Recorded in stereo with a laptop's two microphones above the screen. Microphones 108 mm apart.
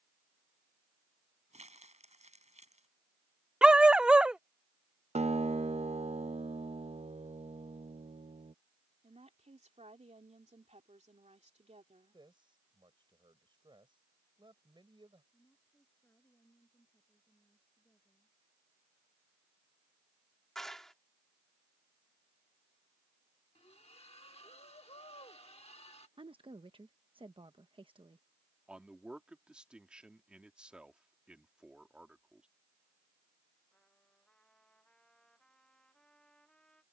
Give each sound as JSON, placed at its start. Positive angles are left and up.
{"t": 1.5, "sound": "crumpling", "side_deg": -80}
{"t": 3.6, "sound": "a dog barking", "side_deg": -10}
{"t": 5.2, "sound": "a guitar", "side_deg": -70}
{"t": 9.0, "sound": "a woman speaking", "side_deg": -80}
{"t": 12.1, "sound": "a man speaking", "side_deg": -45}
{"t": 15.3, "sound": "a woman speaking", "side_deg": 20}
{"t": 20.6, "sound": "a clap", "side_deg": 0}
{"t": 23.6, "sound": "a splash", "side_deg": 60}
{"t": 26.2, "sound": "a woman speaking", "side_deg": -50}
{"t": 28.7, "sound": "a man speaking", "side_deg": -10}
{"t": 33.7, "sound": "a trumpet", "side_deg": 5}